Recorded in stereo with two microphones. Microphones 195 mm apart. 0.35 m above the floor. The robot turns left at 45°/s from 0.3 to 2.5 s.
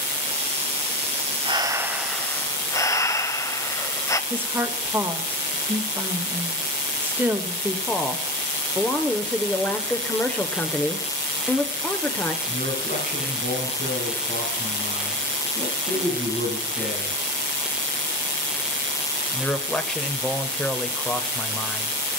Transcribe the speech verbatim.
His heart paused, beat violently, still with Big Paul belonging to the Alaska Commercial Company and was advertised. Your reflection involuntarily crossed my mind. What fool you were today? And the reflection involuntarily crossed my mind.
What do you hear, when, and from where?
1.4 s breathing: 150° right, 0.6 m; by 4.2 s 160° left, 0.6 m
4.3 s a woman speaking: 10° right (ahead or behind), 1.3 m
7.9 s a woman speaking: 5° left (ahead or behind), 0.9 m
12.4 s a man speaking: 40° left (ahead or behind), 8.5 m
19.3 s a man speaking: 5° left (ahead or behind), 1.0 m